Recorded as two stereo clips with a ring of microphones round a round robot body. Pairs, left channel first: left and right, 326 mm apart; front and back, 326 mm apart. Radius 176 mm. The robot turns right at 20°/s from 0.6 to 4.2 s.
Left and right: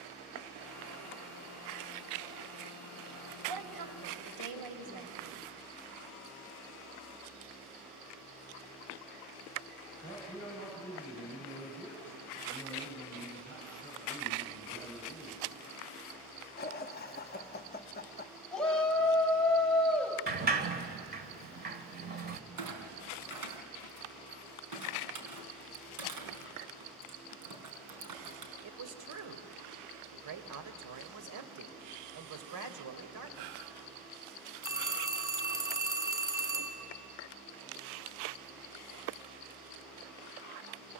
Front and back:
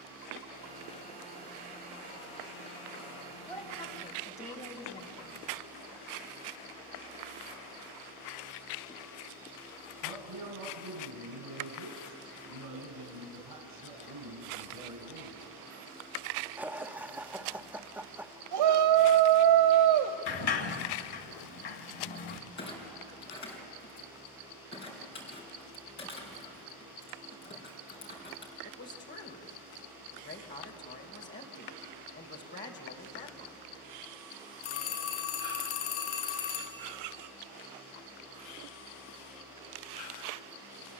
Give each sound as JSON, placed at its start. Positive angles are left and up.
{"t": 3.5, "sound": "a woman speaking", "azimuth_deg": -85, "distance_m": 3.5}
{"t": 10.0, "sound": "a man speaking", "azimuth_deg": 175, "distance_m": 3.5}
{"t": 16.6, "sound": "laughter", "azimuth_deg": 100, "distance_m": 1.0}
{"t": 18.5, "sound": "a shout", "azimuth_deg": 180, "distance_m": 3.0}
{"t": 20.3, "sound": "a sliding door", "azimuth_deg": -30, "distance_m": 1.6}
{"t": 22.6, "sound": "a clunk", "azimuth_deg": -65, "distance_m": 4.0}
{"t": 28.6, "sound": "a man speaking", "azimuth_deg": -60, "distance_m": 2.5}
{"t": 34.6, "sound": "a phone ringing", "azimuth_deg": -10, "distance_m": 3.0}